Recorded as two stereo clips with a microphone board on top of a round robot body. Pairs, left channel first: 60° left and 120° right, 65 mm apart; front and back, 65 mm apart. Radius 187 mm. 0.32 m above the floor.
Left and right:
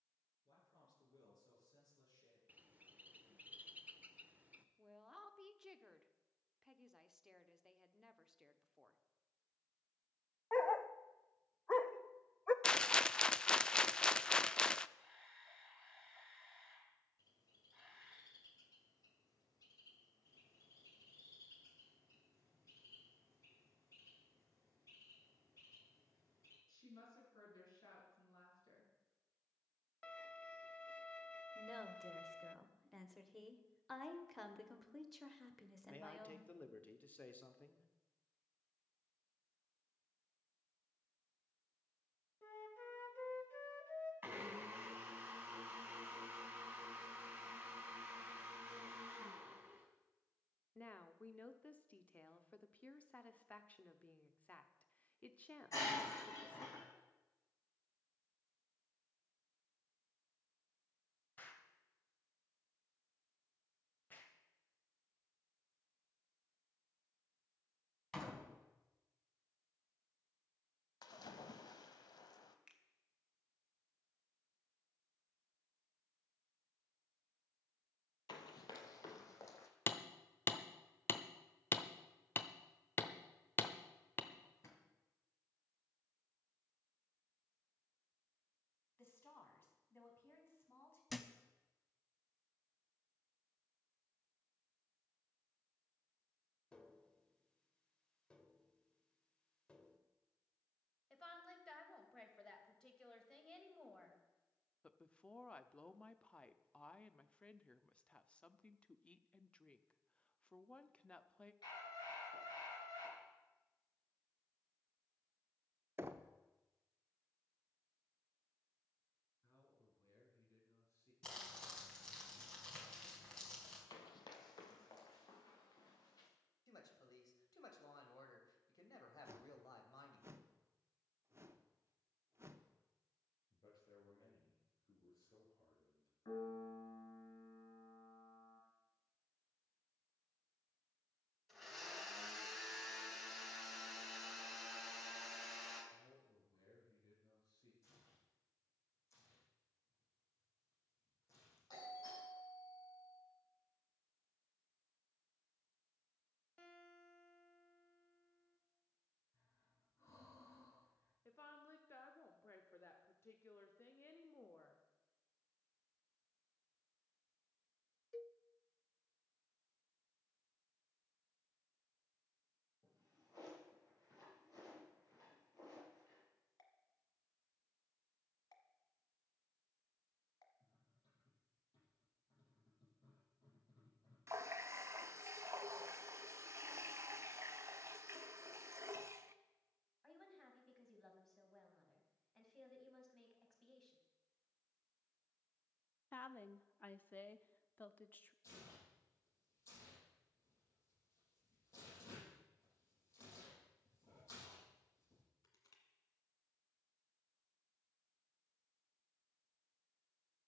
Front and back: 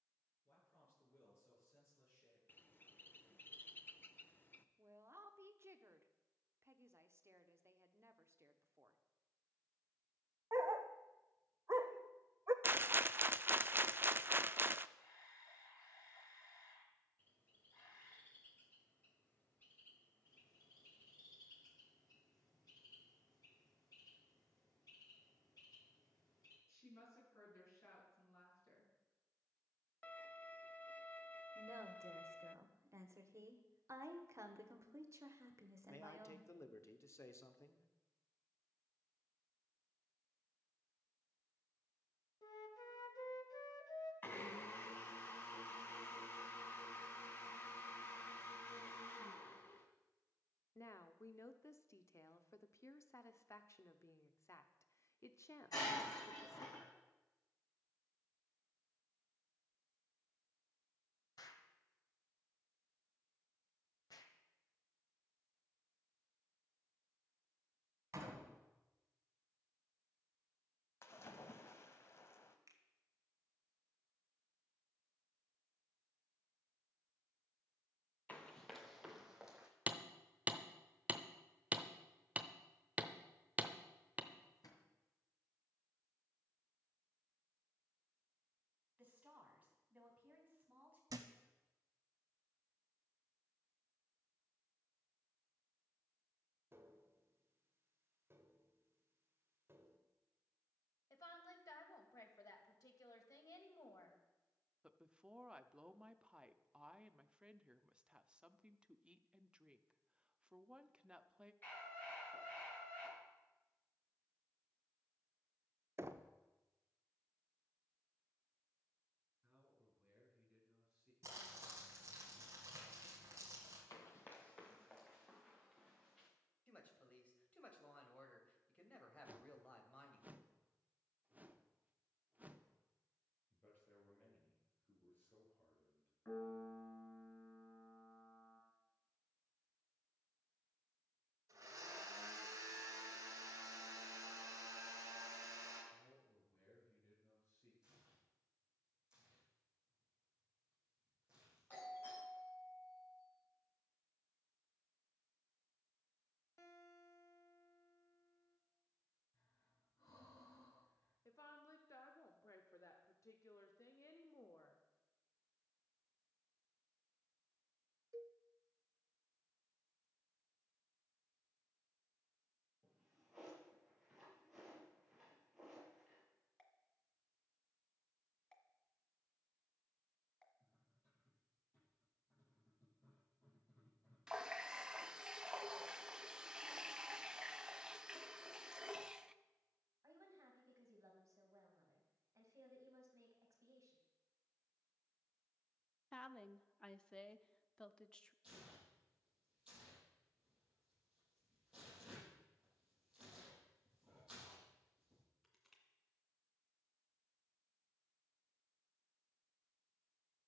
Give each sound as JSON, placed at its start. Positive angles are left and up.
{"t": 0.5, "sound": "a man speaking", "azimuth_deg": 50, "distance_m": 8.0}
{"t": 2.5, "sound": "a bird", "azimuth_deg": -55, "distance_m": 0.9}
{"t": 4.8, "sound": "a woman speaking", "azimuth_deg": 160, "distance_m": 1.3}
{"t": 10.5, "sound": "a dog barking", "azimuth_deg": 135, "distance_m": 0.6}
{"t": 12.6, "sound": "a rattle", "azimuth_deg": 135, "distance_m": 0.5}
{"t": 15.0, "sound": "a camera shutter", "azimuth_deg": -20, "distance_m": 4.5}
{"t": 17.2, "sound": "a bird", "azimuth_deg": 60, "distance_m": 2.5}
{"t": 20.2, "sound": "a bird", "azimuth_deg": 20, "distance_m": 4.0}
{"t": 26.7, "sound": "a woman speaking", "azimuth_deg": 45, "distance_m": 7.0}
{"t": 30.0, "sound": "a violin", "azimuth_deg": 15, "distance_m": 0.7}
{"t": 31.6, "sound": "a woman speaking", "azimuth_deg": 150, "distance_m": 1.9}
{"t": 35.9, "sound": "a man speaking", "azimuth_deg": 5, "distance_m": 1.6}
{"t": 42.4, "sound": "a flute", "azimuth_deg": 0, "distance_m": 1.3}
{"t": 44.2, "sound": "a blender", "azimuth_deg": -55, "distance_m": 2.5}
{"t": 50.8, "sound": "a woman speaking", "azimuth_deg": 0, "distance_m": 1.2}
{"t": 55.7, "sound": "breaking glass", "azimuth_deg": 20, "distance_m": 6.0}
{"t": 61.4, "sound": "an explosion", "azimuth_deg": 0, "distance_m": 1.4}
{"t": 68.1, "sound": "a door slam", "azimuth_deg": 140, "distance_m": 3.0}
{"t": 71.0, "sound": "a splash", "azimuth_deg": 50, "distance_m": 0.9}
{"t": 72.7, "sound": "a finger snap", "azimuth_deg": 165, "distance_m": 1.8}
{"t": 78.3, "sound": "running footsteps", "azimuth_deg": 70, "distance_m": 0.8}
{"t": 79.9, "sound": "hammering", "azimuth_deg": 115, "distance_m": 1.1}
{"t": 84.3, "sound": "a drawer", "azimuth_deg": 15, "distance_m": 2.5}
{"t": 89.0, "sound": "a woman speaking", "azimuth_deg": 115, "distance_m": 3.5}
{"t": 91.1, "sound": "a thud", "azimuth_deg": 150, "distance_m": 0.6}
{"t": 96.7, "sound": "tapping", "azimuth_deg": 135, "distance_m": 1.7}
{"t": 101.1, "sound": "a woman speaking", "azimuth_deg": -15, "distance_m": 3.0}
{"t": 104.8, "sound": "a woman speaking", "azimuth_deg": 120, "distance_m": 1.0}
{"t": 111.6, "sound": "a scream", "azimuth_deg": 60, "distance_m": 8.5}
{"t": 116.0, "sound": "knocking", "azimuth_deg": -160, "distance_m": 1.1}
{"t": 119.4, "sound": "a man speaking", "azimuth_deg": 100, "distance_m": 5.5}
{"t": 121.2, "sound": "crumpling", "azimuth_deg": 140, "distance_m": 4.0}
{"t": 123.9, "sound": "running footsteps", "azimuth_deg": 30, "distance_m": 0.7}
{"t": 126.7, "sound": "a woman speaking", "azimuth_deg": 65, "distance_m": 3.0}
{"t": 129.2, "sound": "a whoosh", "azimuth_deg": -130, "distance_m": 1.1}
{"t": 133.5, "sound": "a man speaking", "azimuth_deg": 65, "distance_m": 8.0}
{"t": 136.2, "sound": "a piano", "azimuth_deg": 65, "distance_m": 6.5}
{"t": 141.5, "sound": "a blender", "azimuth_deg": 150, "distance_m": 4.0}
{"t": 145.9, "sound": "a man speaking", "azimuth_deg": 50, "distance_m": 7.5}
{"t": 147.8, "sound": "tearing paper", "azimuth_deg": 105, "distance_m": 5.5}
{"t": 151.7, "sound": "a doorbell", "azimuth_deg": 60, "distance_m": 8.0}
{"t": 156.6, "sound": "a guitar", "azimuth_deg": -5, "distance_m": 2.0}
{"t": 159.3, "sound": "breathing", "azimuth_deg": 20, "distance_m": 5.5}
{"t": 161.2, "sound": "a woman speaking", "azimuth_deg": 20, "distance_m": 1.4}
{"t": 168.1, "sound": "a cowbell", "azimuth_deg": 145, "distance_m": 0.6}
{"t": 172.8, "sound": "a drawer", "azimuth_deg": 95, "distance_m": 6.5}
{"t": 176.6, "sound": "a pop", "azimuth_deg": 80, "distance_m": 1.4}
{"t": 180.6, "sound": "cutlery clinking", "azimuth_deg": 60, "distance_m": 9.5}
{"t": 184.3, "sound": "a running tap", "azimuth_deg": -105, "distance_m": 0.9}
{"t": 190.0, "sound": "a woman speaking", "azimuth_deg": 145, "distance_m": 4.0}
{"t": 196.1, "sound": "a woman speaking", "azimuth_deg": 60, "distance_m": 0.9}
{"t": 198.4, "sound": "tearing paper", "azimuth_deg": 100, "distance_m": 7.5}
{"t": 205.4, "sound": "crushing", "azimuth_deg": 90, "distance_m": 2.0}